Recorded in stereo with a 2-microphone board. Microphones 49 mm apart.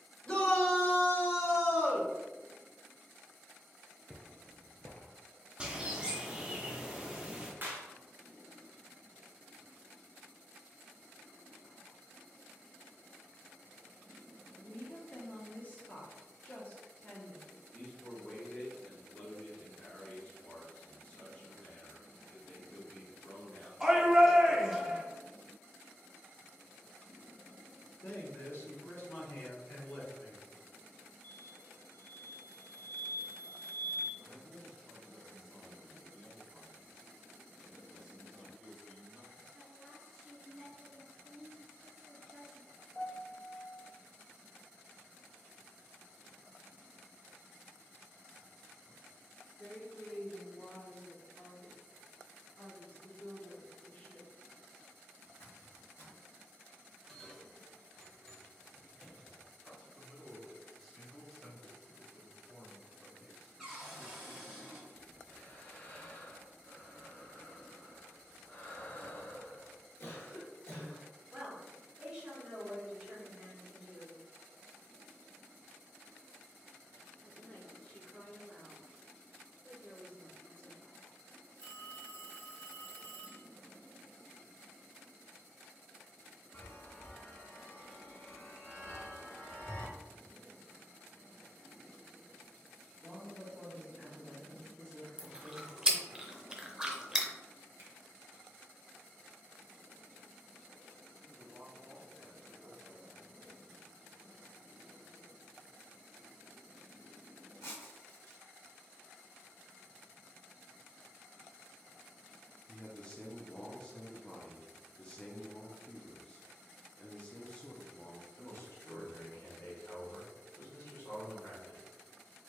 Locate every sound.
0.3 s a shout: 25° left (ahead or behind), 1.6 m; by 2.1 s 65° left (ahead or behind), 1.5 m
4.1 s footsteps: 5° left (ahead or behind), 0.5 m; by 5.2 s 40° left (ahead or behind), 0.6 m
5.6 s a bird: 20° right (ahead or behind), 0.9 m
7.6 s a clap: 45° right (ahead or behind), 1.1 m
14.6 s a woman speaking: 30° left (ahead or behind), 1.0 m
17.7 s a man speaking: 25° left (ahead or behind), 1.2 m
23.8 s a shout: 5° right (ahead or behind), 0.7 m
28.0 s a man speaking: 50° left (ahead or behind), 1.3 m
31.2 s an explosion: 40° left (ahead or behind), 1.8 m
34.2 s a man speaking: 5° right (ahead or behind), 2.0 m
39.5 s a woman speaking: 5° right (ahead or behind), 0.8 m
43.0 s a piano: 15° left (ahead or behind), 1.6 m
49.6 s a woman speaking: 30° left (ahead or behind), 0.8 m
55.2 s a zipper: 65° left (ahead or behind), 1.8 m
57.0 s a bell: 5° left (ahead or behind), 0.9 m
59.6 s a man speaking: 5° left (ahead or behind), 1.4 m
63.6 s a cupboard door: centre (ahead or behind), 1.8 m
64.9 s breathing: 35° left (ahead or behind), 0.7 m
70.0 s a cough: 50° left (ahead or behind), 1.4 m
71.3 s a woman speaking: 20° right (ahead or behind), 1.8 m
77.2 s a woman speaking: 25° left (ahead or behind), 1.3 m
81.6 s a phone ringing: 80° right, 1.6 m
86.5 s a chime: 50° left (ahead or behind), 0.8 m
93.0 s a woman speaking: 10° left (ahead or behind), 1.2 m
95.2 s chewing: 15° right (ahead or behind), 0.6 m
97.8 s a finger snap: 50° right (ahead or behind), 1.8 m
101.2 s a woman speaking: 30° right (ahead or behind), 0.7 m
107.6 s breaking glass: 60° left (ahead or behind), 1.6 m
112.7 s a man speaking: 20° left (ahead or behind), 0.6 m
118.4 s a man speaking: 55° left (ahead or behind), 1.4 m